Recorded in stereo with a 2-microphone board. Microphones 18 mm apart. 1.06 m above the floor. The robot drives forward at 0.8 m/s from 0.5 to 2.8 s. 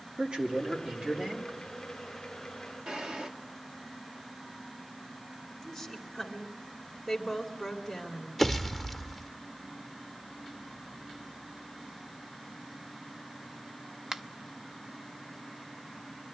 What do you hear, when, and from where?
0.2 s a man speaking: 60° right (ahead or behind), 3 m; by 1.6 s 45° right (ahead or behind), 3.5 m
2.9 s a drawer: 45° right (ahead or behind), 1.4 m
5.6 s a woman speaking: centre (ahead or behind), 2.5 m
8.4 s a pop: centre (ahead or behind), 0.8 m
14.1 s a finger snap: 20° right (ahead or behind), 0.9 m